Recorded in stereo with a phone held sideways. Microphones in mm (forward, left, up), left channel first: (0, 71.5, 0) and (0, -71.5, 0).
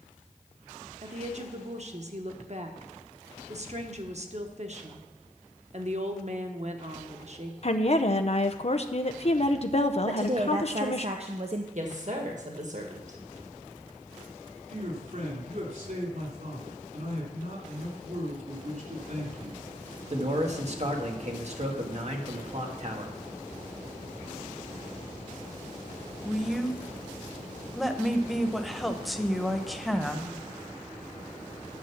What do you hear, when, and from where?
1.0 s a woman speaking: 50° right (ahead or behind), 1.3 m
7.6 s a woman speaking: 45° left (ahead or behind), 0.7 m
10.1 s a woman speaking: 50° right (ahead or behind), 0.8 m
11.8 s a woman speaking: 55° right (ahead or behind), 1.7 m
14.7 s a man speaking: 65° right (ahead or behind), 3 m
20.1 s a man speaking: 50° right (ahead or behind), 1.7 m
26.2 s a woman speaking: centre (ahead or behind), 1.0 m